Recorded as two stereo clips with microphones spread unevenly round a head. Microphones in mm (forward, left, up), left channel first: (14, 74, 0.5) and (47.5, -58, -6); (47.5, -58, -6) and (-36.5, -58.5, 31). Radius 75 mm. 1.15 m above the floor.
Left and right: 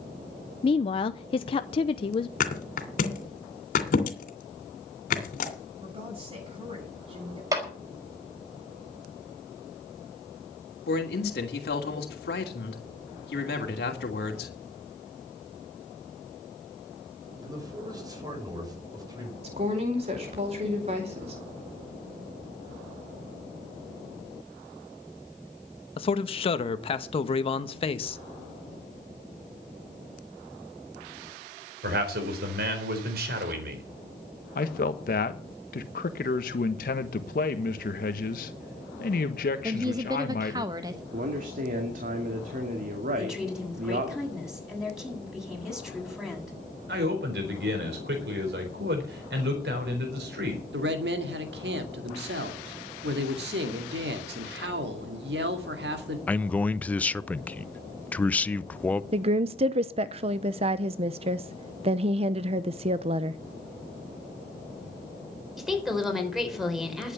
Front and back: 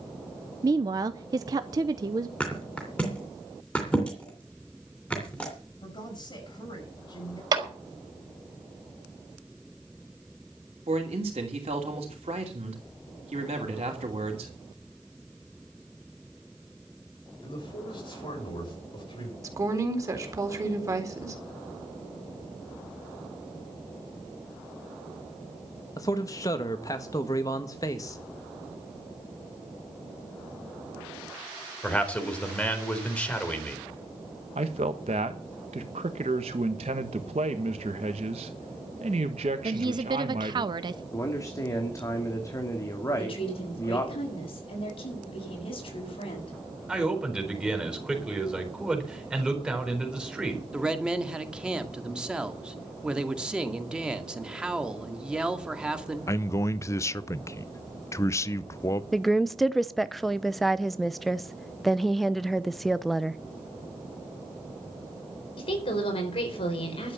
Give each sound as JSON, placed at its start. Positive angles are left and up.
{"t": 0.6, "sound": "a woman speaking", "azimuth_deg": 120, "distance_m": 0.6}
{"t": 2.4, "sound": "a thud", "azimuth_deg": 90, "distance_m": 2.5}
{"t": 5.8, "sound": "a woman speaking", "azimuth_deg": -25, "distance_m": 9.0}
{"t": 7.5, "sound": "a clap", "azimuth_deg": -145, "distance_m": 3.5}
{"t": 10.9, "sound": "a man speaking", "azimuth_deg": 135, "distance_m": 2.5}
{"t": 17.4, "sound": "a man speaking", "azimuth_deg": -15, "distance_m": 6.5}
{"t": 19.4, "sound": "a woman speaking", "azimuth_deg": -130, "distance_m": 4.0}
{"t": 26.0, "sound": "a man speaking", "azimuth_deg": 55, "distance_m": 1.3}
{"t": 31.8, "sound": "a man speaking", "azimuth_deg": -75, "distance_m": 4.0}
{"t": 34.5, "sound": "a man speaking", "azimuth_deg": 135, "distance_m": 1.4}
{"t": 39.6, "sound": "a woman speaking", "azimuth_deg": -145, "distance_m": 1.2}
{"t": 41.1, "sound": "a man speaking", "azimuth_deg": -50, "distance_m": 2.5}
{"t": 43.2, "sound": "a woman speaking", "azimuth_deg": 10, "distance_m": 8.0}
{"t": 46.9, "sound": "a man speaking", "azimuth_deg": -100, "distance_m": 4.0}
{"t": 50.7, "sound": "a man speaking", "azimuth_deg": -100, "distance_m": 2.0}
{"t": 56.3, "sound": "a man speaking", "azimuth_deg": 25, "distance_m": 0.6}
{"t": 59.1, "sound": "a woman speaking", "azimuth_deg": -65, "distance_m": 0.6}
{"t": 65.6, "sound": "a woman speaking", "azimuth_deg": 10, "distance_m": 4.5}